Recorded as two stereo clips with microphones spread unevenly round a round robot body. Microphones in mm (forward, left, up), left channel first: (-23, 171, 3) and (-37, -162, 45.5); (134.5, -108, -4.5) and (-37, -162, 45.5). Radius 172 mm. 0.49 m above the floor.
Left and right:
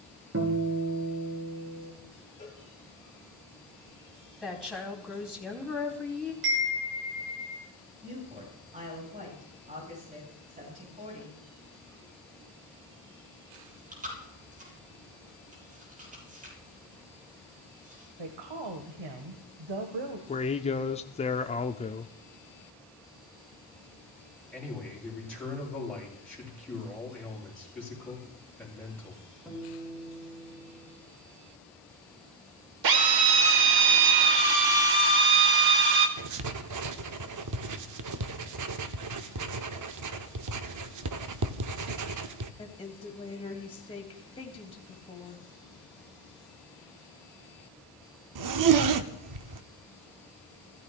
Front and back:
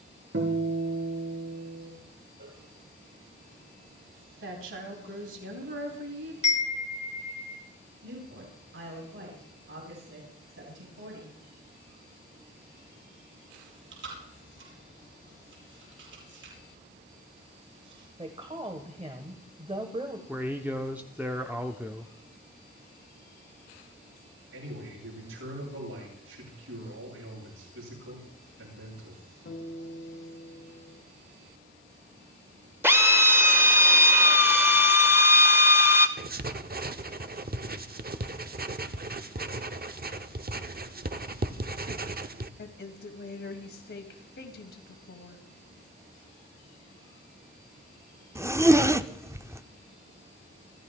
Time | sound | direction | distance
0.3 | a guitar | 145° right | 6 m
2.4 | a cowbell | 155° left | 5 m
4.4 | a woman speaking | 175° left | 3.5 m
6.4 | a chime | 35° right | 4 m
8.0 | a woman speaking | 165° right | 8.5 m
13.5 | chewing | 160° right | 7.5 m
18.2 | a woman speaking | 100° right | 2 m
20.3 | a man speaking | 90° left | 0.8 m
24.5 | a man speaking | 175° left | 8 m
29.4 | a guitar | straight ahead | 6 m
32.8 | a drill | 75° right | 2.0 m
36.2 | writing | 120° right | 1.1 m
42.6 | a woman speaking | 15° left | 3 m
48.4 | a zipper | 75° right | 1.0 m